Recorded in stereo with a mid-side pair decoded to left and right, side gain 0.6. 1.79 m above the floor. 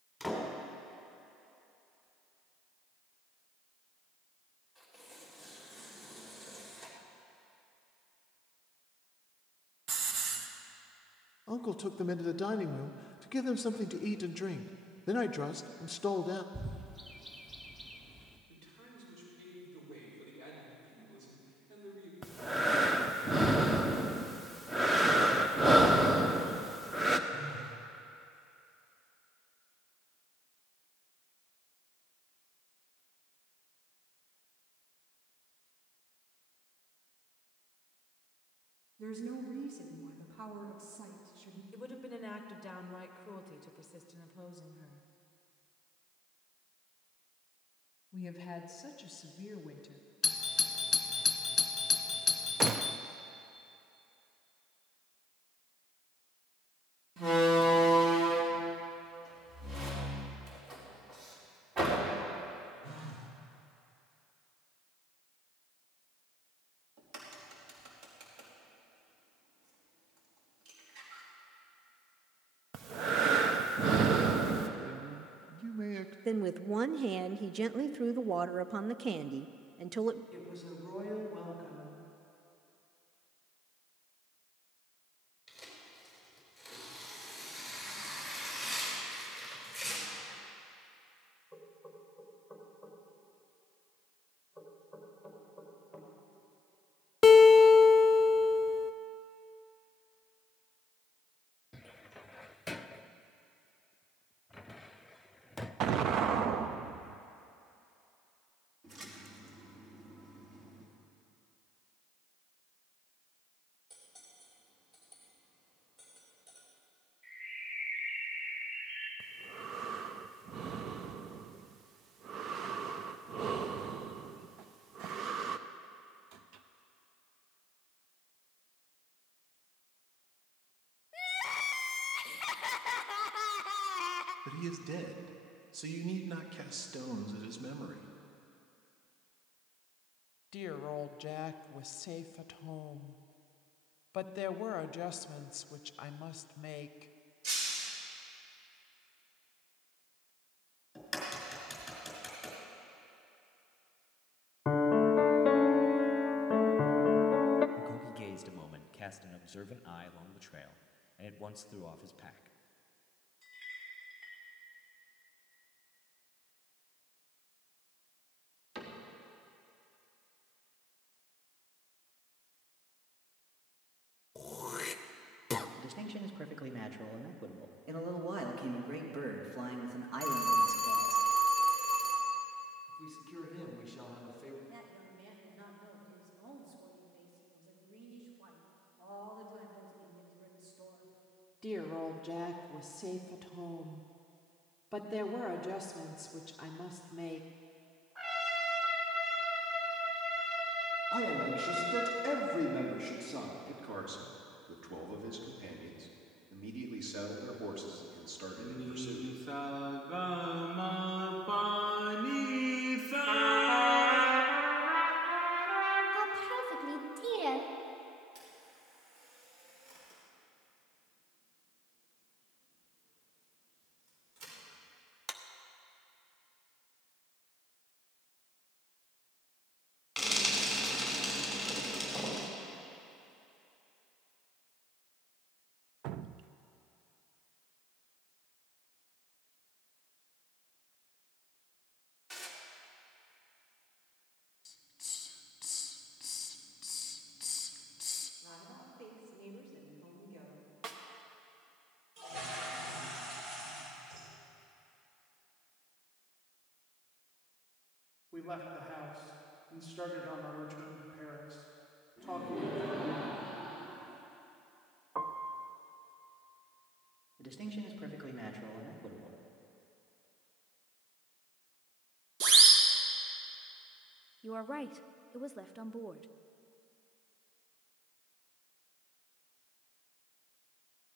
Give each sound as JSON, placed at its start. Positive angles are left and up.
{"t": 0.2, "sound": "a door slam", "azimuth_deg": 0, "distance_m": 4.5}
{"t": 4.8, "sound": "tearing paper", "azimuth_deg": -20, "distance_m": 3.5}
{"t": 9.9, "sound": "a hiss", "azimuth_deg": -55, "distance_m": 1.3}
{"t": 11.5, "sound": "a man speaking", "azimuth_deg": 20, "distance_m": 0.7}
{"t": 16.5, "sound": "a bird", "azimuth_deg": -10, "distance_m": 1.4}
{"t": 18.5, "sound": "a man speaking", "azimuth_deg": -65, "distance_m": 7.0}
{"t": 22.2, "sound": "breathing", "azimuth_deg": -10, "distance_m": 1.2}
{"t": 27.3, "sound": "a phone buzzing", "azimuth_deg": -30, "distance_m": 3.5}
{"t": 39.0, "sound": "a woman speaking", "azimuth_deg": -70, "distance_m": 2.5}
{"t": 41.7, "sound": "a woman speaking", "azimuth_deg": 5, "distance_m": 1.6}
{"t": 48.1, "sound": "a woman speaking", "azimuth_deg": 20, "distance_m": 1.3}
{"t": 50.2, "sound": "a doorbell", "azimuth_deg": 25, "distance_m": 1.5}
{"t": 52.6, "sound": "a gunshot", "azimuth_deg": -35, "distance_m": 0.7}
{"t": 57.2, "sound": "a door slam", "azimuth_deg": -40, "distance_m": 4.0}
{"t": 62.8, "sound": "a phone buzzing", "azimuth_deg": -60, "distance_m": 2.5}
{"t": 67.0, "sound": "a crack", "azimuth_deg": -65, "distance_m": 3.5}
{"t": 72.7, "sound": "breathing", "azimuth_deg": -55, "distance_m": 1.1}
{"t": 74.8, "sound": "a man speaking", "azimuth_deg": -45, "distance_m": 0.7}
{"t": 76.2, "sound": "a woman speaking", "azimuth_deg": -40, "distance_m": 0.7}
{"t": 80.3, "sound": "a woman speaking", "azimuth_deg": -5, "distance_m": 6.0}
{"t": 85.5, "sound": "tearing paper", "azimuth_deg": -10, "distance_m": 6.5}
{"t": 91.5, "sound": "knocking", "azimuth_deg": -15, "distance_m": 5.0}
{"t": 97.2, "sound": "a guitar", "azimuth_deg": 25, "distance_m": 0.9}
{"t": 101.7, "sound": "a cupboard door", "azimuth_deg": 10, "distance_m": 0.6}
{"t": 105.8, "sound": "an explosion", "azimuth_deg": -55, "distance_m": 0.8}
{"t": 108.8, "sound": "a splash", "azimuth_deg": -40, "distance_m": 3.0}
{"t": 113.9, "sound": "cutlery clinking", "azimuth_deg": -25, "distance_m": 5.5}
{"t": 117.2, "sound": "a bird", "azimuth_deg": -20, "distance_m": 5.0}
{"t": 119.2, "sound": "breathing", "azimuth_deg": -50, "distance_m": 0.7}
{"t": 124.6, "sound": "a cupboard door", "azimuth_deg": -65, "distance_m": 0.8}
{"t": 131.1, "sound": "crying", "azimuth_deg": 35, "distance_m": 0.6}
{"t": 134.4, "sound": "a man speaking", "azimuth_deg": -50, "distance_m": 1.9}
{"t": 140.5, "sound": "a woman speaking", "azimuth_deg": 65, "distance_m": 0.6}
{"t": 147.4, "sound": "breaking glass", "azimuth_deg": -70, "distance_m": 4.0}
{"t": 150.9, "sound": "a crack", "azimuth_deg": 5, "distance_m": 4.5}
{"t": 154.7, "sound": "a piano", "azimuth_deg": 35, "distance_m": 0.8}
{"t": 157.8, "sound": "a man speaking", "azimuth_deg": 35, "distance_m": 1.0}
{"t": 163.4, "sound": "a clink", "azimuth_deg": -25, "distance_m": 4.5}
{"t": 168.8, "sound": "a cupboard door", "azimuth_deg": -40, "distance_m": 3.5}
{"t": 174.3, "sound": "throat clearing", "azimuth_deg": 20, "distance_m": 0.9}
{"t": 175.8, "sound": "a man speaking", "azimuth_deg": -30, "distance_m": 1.6}
{"t": 177.9, "sound": "a man speaking", "azimuth_deg": -55, "distance_m": 2.5}
{"t": 180.2, "sound": "a phone ringing", "azimuth_deg": -15, "distance_m": 5.0}
{"t": 182.9, "sound": "a man speaking", "azimuth_deg": 0, "distance_m": 4.5}
{"t": 184.7, "sound": "a woman speaking", "azimuth_deg": -60, "distance_m": 4.0}
{"t": 191.6, "sound": "a woman speaking", "azimuth_deg": -5, "distance_m": 1.2}
{"t": 198.2, "sound": "a trumpet", "azimuth_deg": -15, "distance_m": 5.5}
{"t": 201.1, "sound": "a man speaking", "azimuth_deg": -30, "distance_m": 3.0}
{"t": 203.7, "sound": "a man speaking", "azimuth_deg": -55, "distance_m": 3.0}
{"t": 208.6, "sound": "singing", "azimuth_deg": -45, "distance_m": 2.5}
{"t": 213.3, "sound": "a trumpet", "azimuth_deg": -50, "distance_m": 3.5}
{"t": 216.1, "sound": "a woman speaking", "azimuth_deg": -35, "distance_m": 2.5}
{"t": 218.3, "sound": "a camera shutter", "azimuth_deg": -60, "distance_m": 5.0}
{"t": 225.3, "sound": "a clap", "azimuth_deg": -20, "distance_m": 1.2}
{"t": 230.2, "sound": "frying", "azimuth_deg": -10, "distance_m": 6.0}
{"t": 236.0, "sound": "dripping", "azimuth_deg": -65, "distance_m": 0.5}
{"t": 242.3, "sound": "dishes clattering", "azimuth_deg": -20, "distance_m": 2.5}
{"t": 244.7, "sound": "a hiss", "azimuth_deg": 25, "distance_m": 1.2}
{"t": 248.4, "sound": "a woman speaking", "azimuth_deg": -70, "distance_m": 4.5}
{"t": 250.8, "sound": "a snare drum", "azimuth_deg": -55, "distance_m": 1.5}
{"t": 252.2, "sound": "a toilet flushing", "azimuth_deg": -60, "distance_m": 4.5}
{"t": 258.3, "sound": "a man speaking", "azimuth_deg": -30, "distance_m": 4.5}
{"t": 262.2, "sound": "laughter", "azimuth_deg": -20, "distance_m": 6.5}
{"t": 265.1, "sound": "a piano", "azimuth_deg": -35, "distance_m": 1.1}
{"t": 267.4, "sound": "a man speaking", "azimuth_deg": -25, "distance_m": 3.0}
{"t": 272.4, "sound": "a siren", "azimuth_deg": -70, "distance_m": 2.0}
{"t": 274.4, "sound": "a woman speaking", "azimuth_deg": -10, "distance_m": 0.8}